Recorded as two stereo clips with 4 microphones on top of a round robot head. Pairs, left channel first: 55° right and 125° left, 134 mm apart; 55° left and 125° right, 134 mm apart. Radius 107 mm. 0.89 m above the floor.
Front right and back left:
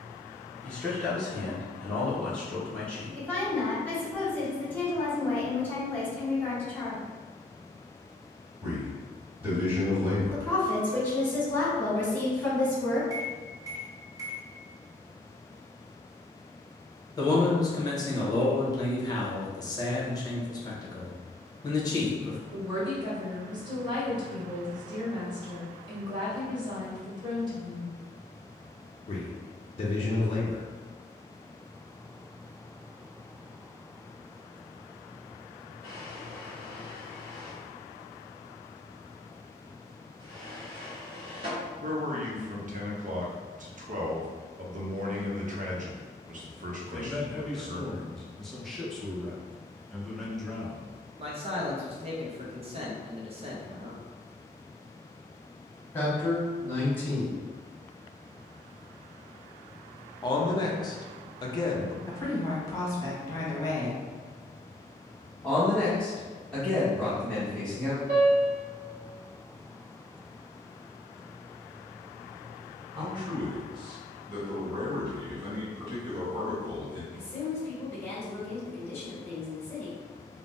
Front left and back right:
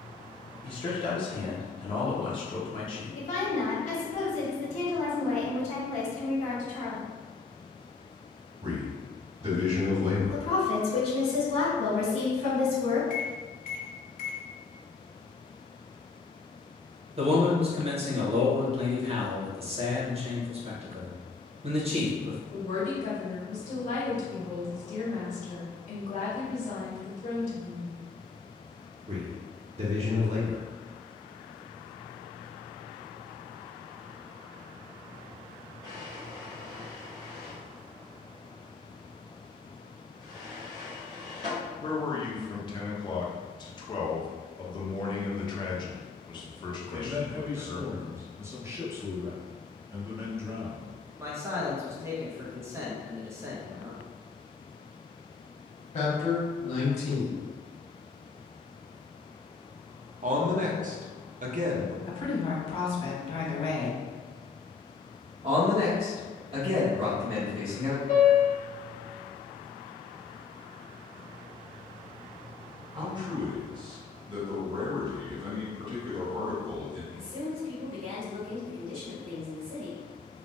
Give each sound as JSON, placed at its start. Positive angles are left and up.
{"t": 0.6, "sound": "a man speaking", "azimuth_deg": 25, "distance_m": 0.8}
{"t": 3.1, "sound": "a woman speaking", "azimuth_deg": 20, "distance_m": 1.3}
{"t": 8.6, "sound": "a man speaking", "azimuth_deg": -160, "distance_m": 1.7}
{"t": 10.3, "sound": "a woman speaking", "azimuth_deg": 20, "distance_m": 1.5}
{"t": 13.1, "sound": "a microwave", "azimuth_deg": 60, "distance_m": 0.5}
{"t": 17.2, "sound": "a man speaking", "azimuth_deg": -110, "distance_m": 1.0}
{"t": 22.5, "sound": "a woman speaking", "azimuth_deg": 70, "distance_m": 1.6}
{"t": 29.1, "sound": "a man speaking", "azimuth_deg": -95, "distance_m": 0.6}
{"t": 35.8, "sound": "a drawer", "azimuth_deg": 175, "distance_m": 0.6}
{"t": 41.8, "sound": "a man speaking", "azimuth_deg": 110, "distance_m": 0.7}
{"t": 46.8, "sound": "a man speaking", "azimuth_deg": -140, "distance_m": 0.7}
{"t": 51.2, "sound": "a man speaking", "azimuth_deg": 165, "distance_m": 0.6}
{"t": 55.9, "sound": "a man speaking", "azimuth_deg": 20, "distance_m": 1.3}
{"t": 60.2, "sound": "a woman speaking", "azimuth_deg": -110, "distance_m": 0.6}
{"t": 62.0, "sound": "a woman speaking", "azimuth_deg": 10, "distance_m": 1.1}
{"t": 65.4, "sound": "a woman speaking", "azimuth_deg": -140, "distance_m": 1.1}
{"t": 68.1, "sound": "a piano", "azimuth_deg": 110, "distance_m": 0.7}
{"t": 73.0, "sound": "a man speaking", "azimuth_deg": 180, "distance_m": 1.2}
{"t": 77.1, "sound": "a woman speaking", "azimuth_deg": -130, "distance_m": 1.5}